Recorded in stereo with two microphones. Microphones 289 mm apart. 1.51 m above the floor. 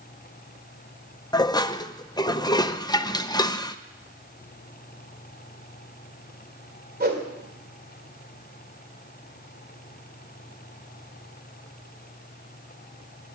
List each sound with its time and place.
1.3 s dishes clattering: 15° left (ahead or behind), 0.5 m
7.0 s a whoosh: 30° right (ahead or behind), 2.5 m